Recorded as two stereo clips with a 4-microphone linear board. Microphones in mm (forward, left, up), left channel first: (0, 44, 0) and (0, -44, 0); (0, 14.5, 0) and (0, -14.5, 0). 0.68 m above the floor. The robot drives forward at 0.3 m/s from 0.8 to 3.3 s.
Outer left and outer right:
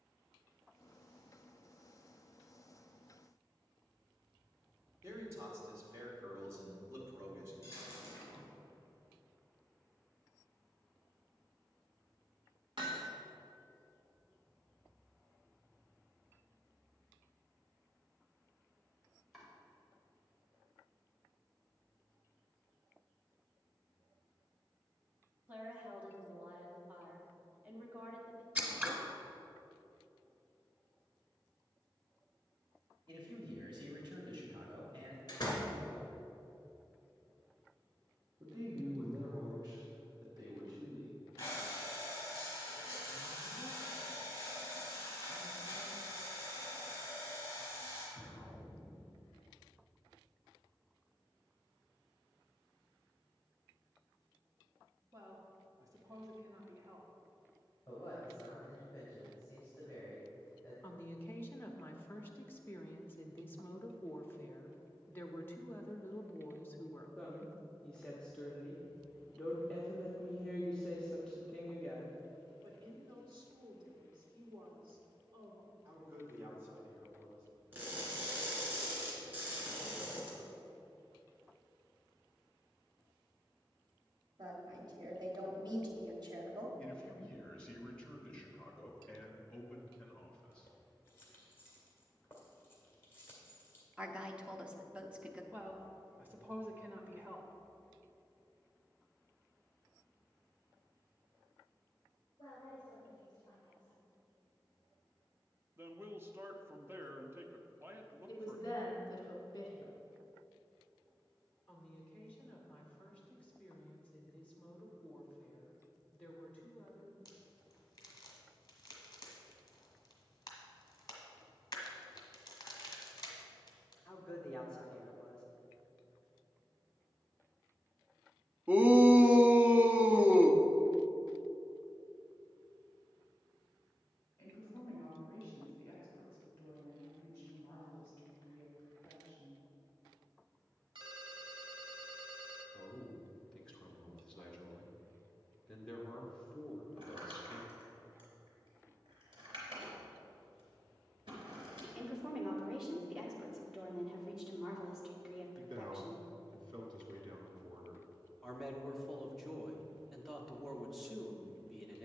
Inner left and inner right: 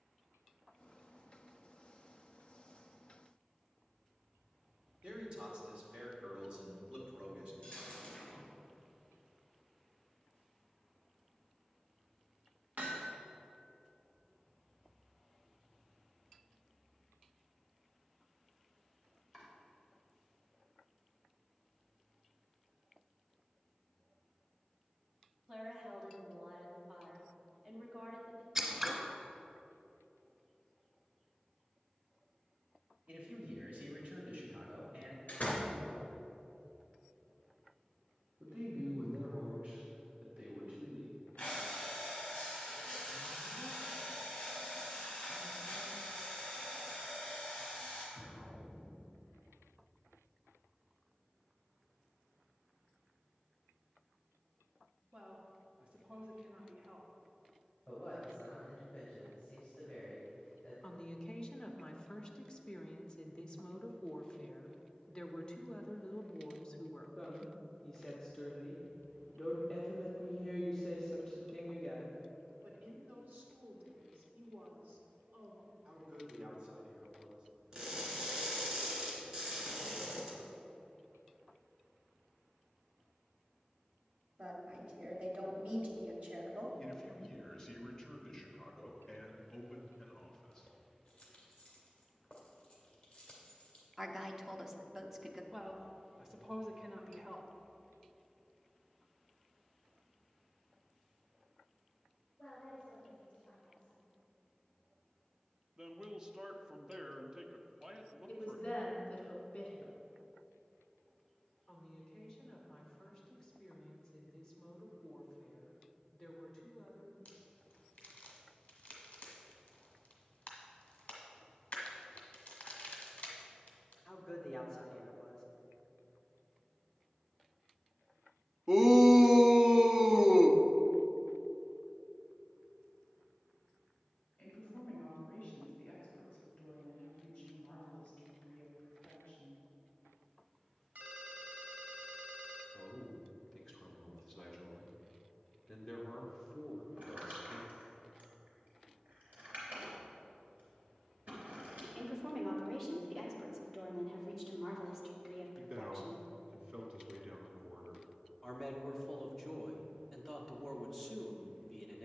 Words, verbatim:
Gary tossed his fair curls and looked roguish. Clara held it in the light of the fire and regarded the potato closely. In a few years, he returned to Chicago and found his wife. But they knew in their hearts that they were to leave. Well, I suppose it cannot be helped. But what Some intervention seems to vary. That On the occasion of my first experience in this mode of warfare, there were two other little boys who were. Son, he said sternly, don't ever let me hear you say such a thing again. But in those school days, he was, oh. How good the outside air was. But, my dear, they don't mean to be uncharitable. In a few years, he returned to Chicago and opened an office. Our guide told us that boats could go. Well, I suppose it cannot be helped. Well, that is okay, Mister Barkhouse. Then we'll start from there and take a quiet look for him. It was then that Hope bit him. On the occasion of my first experience in this mode of warfare, there were two other. How good the outside air was. Ooh! In performing operations, the experts of Doyland have reached a marvelous degree of perfection. Oh, thinks Cromwell with his eyes rolling. Then there are four of us in... In performing operations, the experts of Doyland have reached a marvelous degree of perfection. He bowed and felt his way down the corridor. Our men were full of joy and thought the war would soon be at an end.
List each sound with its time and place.
5.0 s a man speaking: 30° right (ahead or behind), 2.5 m
7.6 s a dropped coin: 35° left (ahead or behind), 3 m
12.8 s hammering: 65° right (ahead or behind), 1.4 m
19.3 s chopping: 5° right (ahead or behind), 3 m
25.5 s a woman speaking: 20° right (ahead or behind), 1.7 m
28.6 s scissors: 20° right (ahead or behind), 1.6 m
33.1 s a man speaking: 60° right (ahead or behind), 2 m
35.3 s a door slam: 50° left (ahead or behind), 2 m
38.4 s a man speaking: 50° right (ahead or behind), 2 m
41.4 s breathing: 35° left (ahead or behind), 2.5 m
48.2 s an explosion: 25° left (ahead or behind), 2.0 m
55.1 s a woman speaking: 40° right (ahead or behind), 1.1 m
57.9 s a man speaking: 30° left (ahead or behind), 3 m
60.8 s a woman speaking: 25° left (ahead or behind), 0.9 m
67.2 s a woman speaking: 10° left (ahead or behind), 1.0 m
72.6 s a woman speaking: 60° right (ahead or behind), 2 m
75.8 s a man speaking: 30° right (ahead or behind), 2.0 m
77.7 s crushing: 20° right (ahead or behind), 2.5 m
84.4 s a woman speaking: 50° right (ahead or behind), 1.6 m
86.8 s a man speaking: 10° left (ahead or behind), 1.2 m
90.5 s keys jangling: 25° left (ahead or behind), 2.0 m
94.0 s a woman speaking: 10° right (ahead or behind), 0.8 m
95.5 s a woman speaking: 20° right (ahead or behind), 0.9 m
102.4 s a woman speaking: 50° left (ahead or behind), 2.5 m
105.8 s a man speaking: 25° right (ahead or behind), 0.7 m
108.3 s a woman speaking: 40° left (ahead or behind), 1.8 m
111.7 s a woman speaking: 15° left (ahead or behind), 2 m
117.2 s a crack: 45° left (ahead or behind), 1.5 m
124.0 s a man speaking: 10° left (ahead or behind), 2 m
128.7 s a shout: 20° right (ahead or behind), 0.7 m
134.4 s a woman speaking: 30° left (ahead or behind), 3 m
140.9 s a ringtone: 85° right, 1.3 m
142.7 s a man speaking: 10° left (ahead or behind), 1.9 m
147.0 s crumpling: 65° right (ahead or behind), 3 m
151.9 s a woman speaking: 5° right (ahead or behind), 2.0 m
155.6 s a man speaking: 55° right (ahead or behind), 1.8 m
158.4 s a man speaking: centre (ahead or behind), 1.3 m